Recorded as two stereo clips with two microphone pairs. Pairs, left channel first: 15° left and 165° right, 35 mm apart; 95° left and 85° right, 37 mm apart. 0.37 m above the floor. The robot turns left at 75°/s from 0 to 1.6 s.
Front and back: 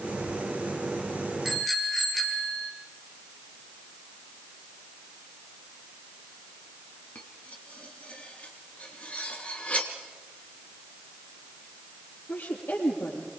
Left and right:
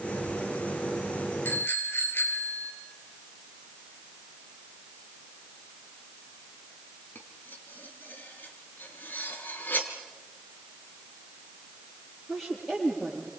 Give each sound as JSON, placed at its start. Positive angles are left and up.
{"t": 1.4, "sound": "a bicycle bell", "azimuth_deg": 110, "distance_m": 4.5}
{"t": 7.2, "sound": "cutlery clinking", "azimuth_deg": 65, "distance_m": 3.0}
{"t": 12.3, "sound": "a woman speaking", "azimuth_deg": 15, "distance_m": 8.5}